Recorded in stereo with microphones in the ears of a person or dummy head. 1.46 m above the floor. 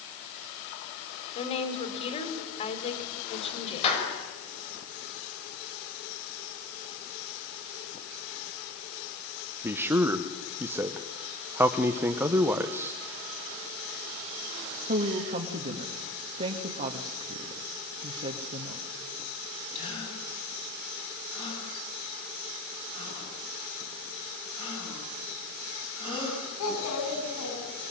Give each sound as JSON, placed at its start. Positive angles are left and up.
{"t": 1.4, "sound": "a woman speaking", "side_deg": 35, "distance_m": 3.5}
{"t": 3.8, "sound": "a clap", "side_deg": 35, "distance_m": 5.5}
{"t": 9.6, "sound": "a man speaking", "side_deg": -10, "distance_m": 0.9}
{"t": 14.9, "sound": "a woman speaking", "side_deg": -35, "distance_m": 1.7}
{"t": 19.7, "sound": "a gasp", "side_deg": 30, "distance_m": 9.5}
{"t": 26.6, "sound": "a child speaking", "side_deg": 75, "distance_m": 9.0}